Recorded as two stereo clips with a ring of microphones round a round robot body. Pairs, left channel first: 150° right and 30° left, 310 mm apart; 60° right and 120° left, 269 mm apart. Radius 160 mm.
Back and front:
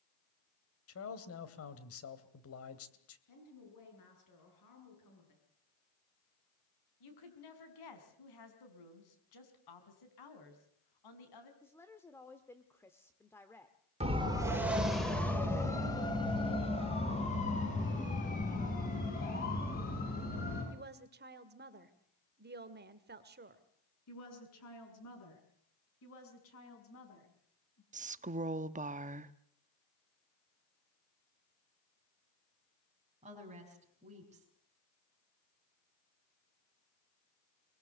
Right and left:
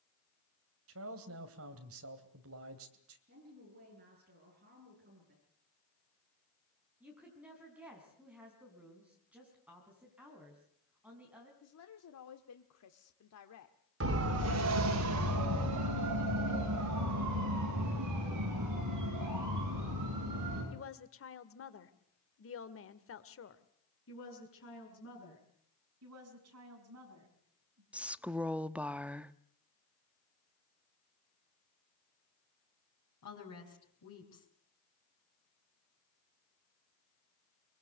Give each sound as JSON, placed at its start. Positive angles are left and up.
{"t": 0.9, "sound": "a man speaking", "azimuth_deg": 165, "distance_m": 2.5}
{"t": 3.3, "sound": "a woman speaking", "azimuth_deg": 180, "distance_m": 9.0}
{"t": 7.0, "sound": "a woman speaking", "azimuth_deg": -155, "distance_m": 5.0}
{"t": 11.6, "sound": "a woman speaking", "azimuth_deg": -70, "distance_m": 1.3}
{"t": 14.0, "sound": "a siren", "azimuth_deg": 95, "distance_m": 2.5}
{"t": 20.7, "sound": "a woman speaking", "azimuth_deg": -25, "distance_m": 1.9}
{"t": 24.1, "sound": "a woman speaking", "azimuth_deg": -110, "distance_m": 7.5}
{"t": 26.0, "sound": "a woman speaking", "azimuth_deg": 160, "distance_m": 5.5}
{"t": 27.9, "sound": "a woman speaking", "azimuth_deg": 40, "distance_m": 0.9}
{"t": 33.2, "sound": "a woman speaking", "azimuth_deg": -40, "distance_m": 4.5}